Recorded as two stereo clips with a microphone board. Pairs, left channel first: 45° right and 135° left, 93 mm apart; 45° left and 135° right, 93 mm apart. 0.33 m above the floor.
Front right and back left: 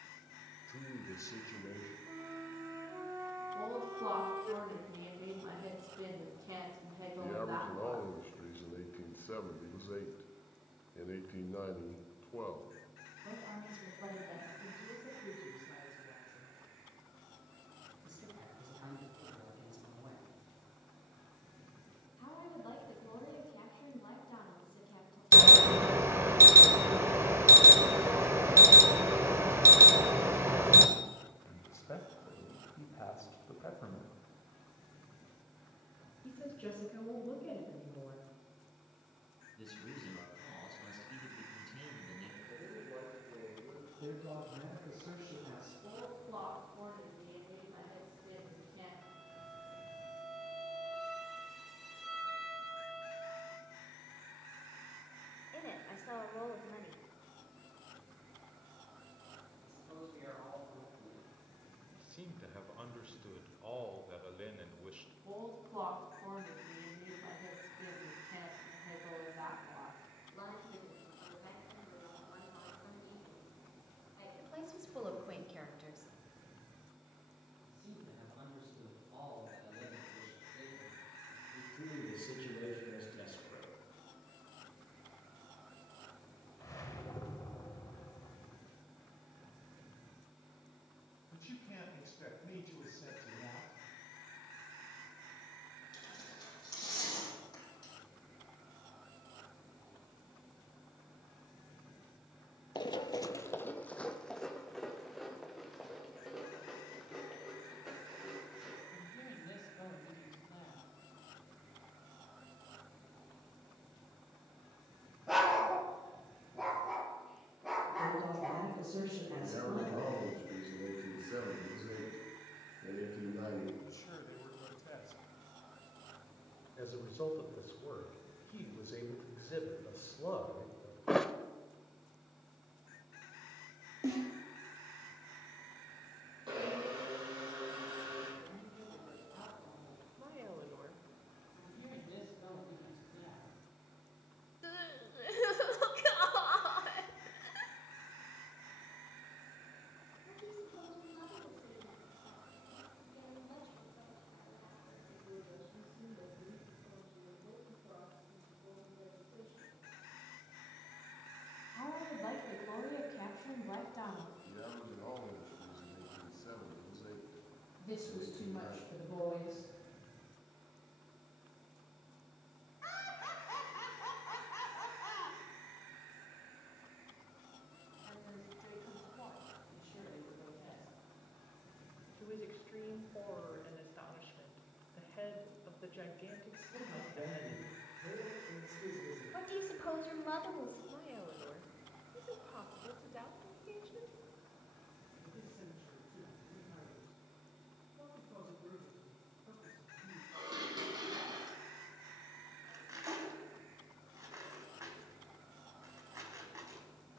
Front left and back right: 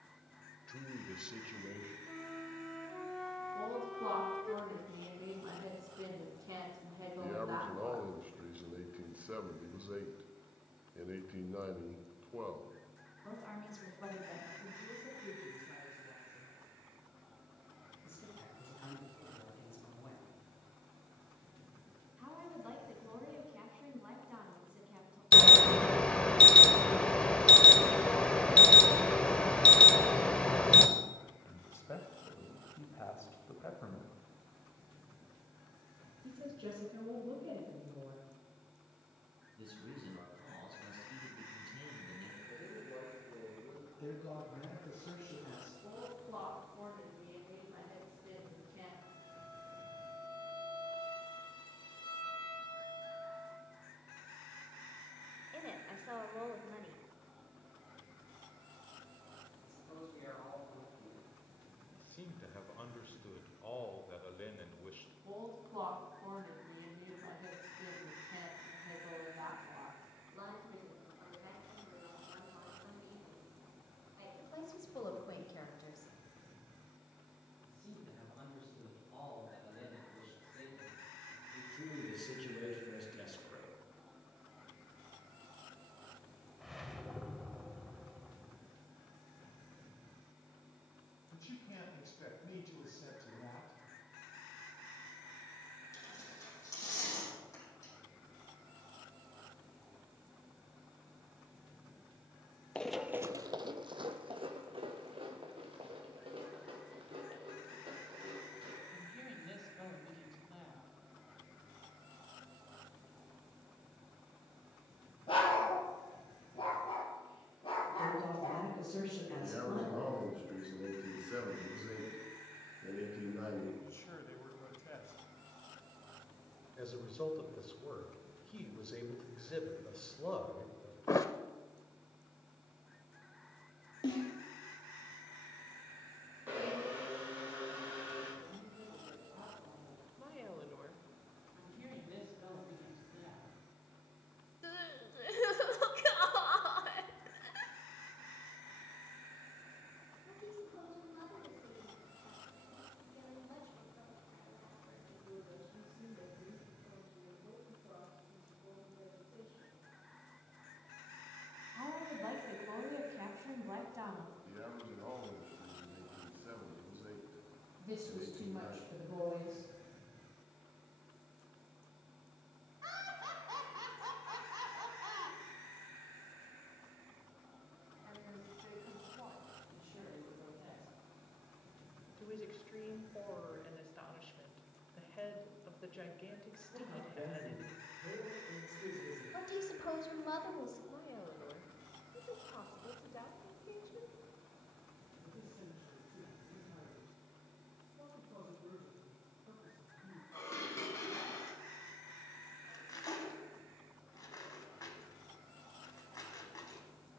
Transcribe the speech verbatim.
to the situation. Old clock floated and it made my head spin with tense and head going backwards. The average in all industries in eighteen seventy was eight. In eighteen ninety, twelve. Both armies were flooded by reduce a creature size reaction. The stick pack was a kind of figure against my will. How I would like the glory of capturing Black Donald, said Captain. Respectfully, he passed the peppermint. He says Jessica won't look at it anymore. This reason of cause must either be contained in it. I would like for their dogmatic assertion as old clock cornered me and made my head spin with tense. In it, I saw a roll of money. I suppose we are all with you. He seemed to have understood all that Olenin wished. Old clock cornered me and made my head spin with tense and head going backward. Live hidden on the Mexican grill one hot summer evening. The place is full of quaint characters. Seem to have understood all that Olenin wished stated. Truly, the situation was desperate. But you can't expect me to assent to that. Assertion as the average in all industries in eighteen seventy was eight. In eighteen ninety, sure, they were grotesque. As a result of this work, he was able to exhibit a slug of my Eleanor. I'm hearing this don't lead you to that. How I would like the glory of capturing Black Donald. The average in all industries in eighteen seventy was eight. This was too much for the boys. And there's Jacob's point. And sure, they were grotesque. To his extreme horror and astonishment, the head of the gigantic squid head. What do you suppose your mother will say? My Eleanor, is it possible to doubt the engagement? It is symmetry, too, entirely. Not because of Ruben, purpose of peace.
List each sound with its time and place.
0.7 s a man speaking: 30° right, 1.0 m; by 2.0 s 80° right, 1.4 m
2.1 s a flute: 130° left, 1.1 m
3.5 s a woman speaking: straight behind, 3.5 m
7.2 s a man speaking: 80° right, 0.9 m
13.2 s a woman speaking: 135° left, 3.5 m
14.6 s a woman speaking: 15° right, 4.5 m
18.0 s a man speaking: 105° left, 4 m
22.2 s a woman speaking: 60° right, 3 m
25.3 s an alarm: 110° left, 0.8 m
31.4 s a man speaking: 5° right, 1.5 m
36.2 s a woman speaking: 115° right, 4 m
39.6 s a man speaking: 130° right, 3.5 m
42.5 s a man speaking: 85° left, 4 m
44.0 s a man speaking: 100° left, 4.5 m
45.8 s a woman speaking: 165° left, 4.5 m
49.0 s a violin: 45° left, 2.5 m
55.5 s a woman speaking: 75° right, 1.2 m
59.6 s a man speaking: 90° left, 3 m
61.9 s a man speaking: 80° left, 1.1 m
65.2 s a woman speaking: 170° right, 2.5 m
70.3 s a woman speaking: 85° right, 4.5 m
74.4 s a woman speaking: 55° left, 1.8 m
77.6 s a man speaking: 120° left, 6 m
81.7 s a man speaking: 45° right, 4 m
86.6 s a whoosh: 50° right, 1.2 m
91.3 s a man speaking: straight ahead, 2.5 m
95.9 s tearing paper: 15° right, 5 m
102.8 s running footsteps: 30° right, 0.5 m; by 108.8 s 140° right, 5 m
108.9 s a woman speaking: 45° right, 2 m
115.3 s a dog barking: 50° left, 3 m
118.0 s a man speaking: 130° left, 7 m
119.4 s a man speaking: 145° left, 4.5 m
123.8 s a man speaking: 10° right, 1.4 m
126.8 s a man speaking: 25° right, 1.6 m
131.1 s a thud: 35° left, 0.5 m
134.0 s a snare drum: 80° left, 2.5 m
136.5 s a blender: 155° left, 6.5 m
138.4 s a woman speaking: 130° right, 4.5 m
140.2 s a woman speaking: 135° left, 1.0 m
141.5 s a woman speaking: 65° right, 6 m
144.6 s crying: straight ahead, 0.7 m
150.2 s a woman speaking: 15° right, 6 m
155.1 s a woman speaking: 155° left, 4.5 m
161.7 s a woman speaking: 85° right, 2 m
164.4 s a man speaking: 70° right, 1.8 m
167.8 s a woman speaking: 90° right, 1.9 m
172.8 s laughter: 100° right, 2 m
178.1 s a woman speaking: 85° right, 2 m
179.7 s a man speaking: 85° right, 3.5 m
182.2 s a woman speaking: 20° right, 1.5 m
186.7 s a man speaking: straight behind, 7.5 m
189.3 s a woman speaking: 20° left, 1.5 m
190.9 s a woman speaking: 55° left, 1.0 m
195.2 s a man speaking: 165° right, 5 m
200.3 s dishes clattering: 100° left, 1.7 m
202.7 s cutlery clinking: 85° left, 1.6 m